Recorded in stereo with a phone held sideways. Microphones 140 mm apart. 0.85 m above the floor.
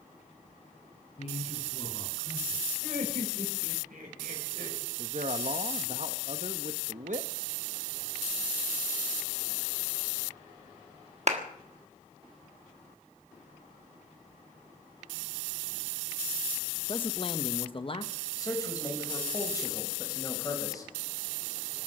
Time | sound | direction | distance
1.2 | a man speaking | 50° left (ahead or behind) | 7.5 m
2.8 | laughter | 80° right | 5 m
5.0 | a man speaking | 60° right (ahead or behind) | 0.7 m
11.3 | a clap | 55° right (ahead or behind) | 1.4 m
16.9 | a man speaking | 40° left (ahead or behind) | 1.0 m
18.4 | a man speaking | 25° left (ahead or behind) | 4 m